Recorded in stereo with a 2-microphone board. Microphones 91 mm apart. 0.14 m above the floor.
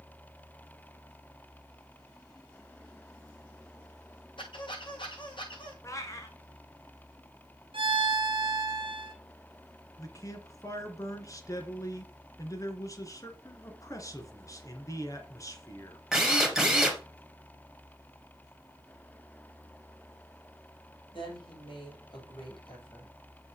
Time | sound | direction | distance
4.4 | a squeak | 65° left (ahead or behind) | 5 m
5.8 | a cat meowing | 35° left (ahead or behind) | 1.5 m
7.7 | a violin | 85° right | 1.5 m
10.0 | a man speaking | 40° left (ahead or behind) | 2.5 m
16.1 | a drill | 5° right (ahead or behind) | 2.5 m
21.1 | a woman speaking | 65° left (ahead or behind) | 6 m